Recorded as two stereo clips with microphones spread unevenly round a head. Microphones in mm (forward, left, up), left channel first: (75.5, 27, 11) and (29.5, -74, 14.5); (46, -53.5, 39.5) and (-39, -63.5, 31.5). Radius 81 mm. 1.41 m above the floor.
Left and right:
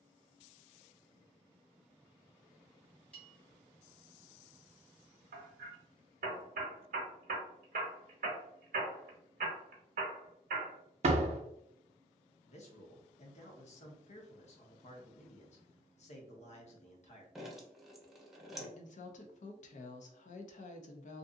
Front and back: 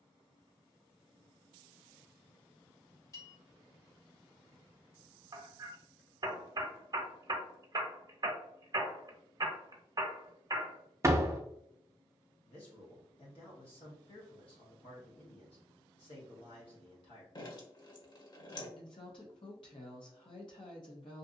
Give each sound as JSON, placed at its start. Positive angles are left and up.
{"t": 3.1, "sound": "a bell", "azimuth_deg": -15, "distance_m": 1.6}
{"t": 5.3, "sound": "hammering", "azimuth_deg": -130, "distance_m": 0.7}
{"t": 11.0, "sound": "a door slam", "azimuth_deg": -115, "distance_m": 0.6}
{"t": 12.4, "sound": "a man speaking", "azimuth_deg": 45, "distance_m": 0.9}
{"t": 17.4, "sound": "dripping", "azimuth_deg": -25, "distance_m": 0.9}
{"t": 18.8, "sound": "a woman speaking", "azimuth_deg": 55, "distance_m": 0.6}